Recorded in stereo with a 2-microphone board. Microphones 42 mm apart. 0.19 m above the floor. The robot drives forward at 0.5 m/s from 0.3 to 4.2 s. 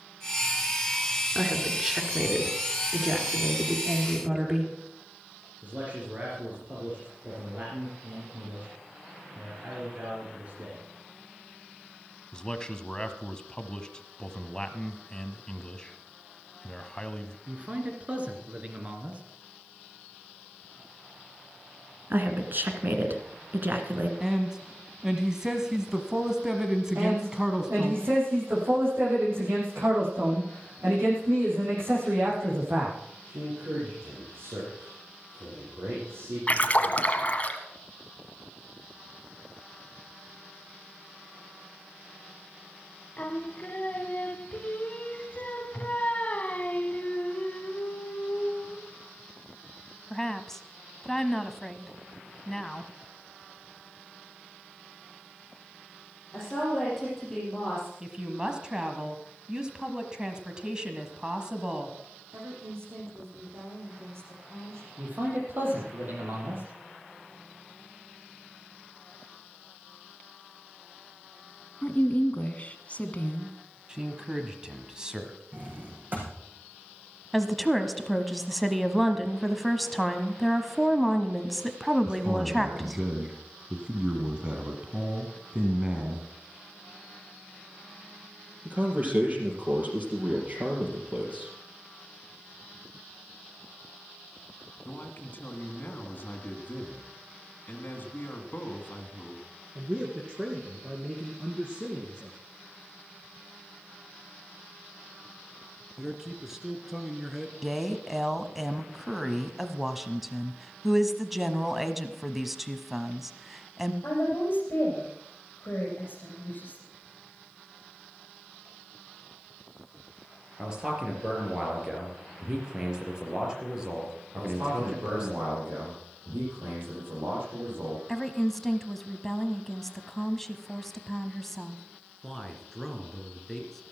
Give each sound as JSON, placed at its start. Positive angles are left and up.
{"t": 1.4, "sound": "a woman speaking", "side_deg": -25, "distance_m": 2.5}
{"t": 5.6, "sound": "a man speaking", "side_deg": -35, "distance_m": 4.0}
{"t": 12.3, "sound": "a man speaking", "side_deg": 20, "distance_m": 1.0}
{"t": 17.5, "sound": "a man speaking", "side_deg": -30, "distance_m": 2.5}
{"t": 22.1, "sound": "a woman speaking", "side_deg": -50, "distance_m": 2.0}
{"t": 24.2, "sound": "a man speaking", "side_deg": -15, "distance_m": 1.2}
{"t": 26.9, "sound": "a man speaking", "side_deg": -65, "distance_m": 9.5}
{"t": 33.3, "sound": "a man speaking", "side_deg": -80, "distance_m": 6.0}
{"t": 36.5, "sound": "a splash", "side_deg": 35, "distance_m": 1.4}
{"t": 43.2, "sound": "singing", "side_deg": 35, "distance_m": 0.6}
{"t": 50.1, "sound": "a woman speaking", "side_deg": 10, "distance_m": 1.0}
{"t": 56.3, "sound": "a woman speaking", "side_deg": 10, "distance_m": 5.5}
{"t": 58.0, "sound": "a woman speaking", "side_deg": -20, "distance_m": 1.6}
{"t": 62.3, "sound": "a woman speaking", "side_deg": -80, "distance_m": 7.5}
{"t": 65.0, "sound": "a man speaking", "side_deg": -55, "distance_m": 5.0}
{"t": 71.8, "sound": "a woman speaking", "side_deg": 35, "distance_m": 1.4}
{"t": 73.9, "sound": "a man speaking", "side_deg": -20, "distance_m": 1.5}
{"t": 75.5, "sound": "a drawer", "side_deg": -40, "distance_m": 5.0}
{"t": 77.3, "sound": "a woman speaking", "side_deg": 0, "distance_m": 1.0}
{"t": 82.0, "sound": "a man speaking", "side_deg": -20, "distance_m": 1.8}
{"t": 88.7, "sound": "a man speaking", "side_deg": -40, "distance_m": 5.0}
{"t": 94.8, "sound": "a man speaking", "side_deg": 40, "distance_m": 2.0}
{"t": 99.8, "sound": "a man speaking", "side_deg": -15, "distance_m": 2.5}
{"t": 106.0, "sound": "a man speaking", "side_deg": -10, "distance_m": 2.0}
{"t": 107.6, "sound": "a woman speaking", "side_deg": -5, "distance_m": 1.0}
{"t": 114.0, "sound": "a woman speaking", "side_deg": 50, "distance_m": 5.0}
{"t": 120.6, "sound": "a man speaking", "side_deg": -20, "distance_m": 4.0}
{"t": 124.3, "sound": "a man speaking", "side_deg": -55, "distance_m": 8.0}
{"t": 128.1, "sound": "a woman speaking", "side_deg": 5, "distance_m": 1.0}
{"t": 132.2, "sound": "a man speaking", "side_deg": 5, "distance_m": 2.5}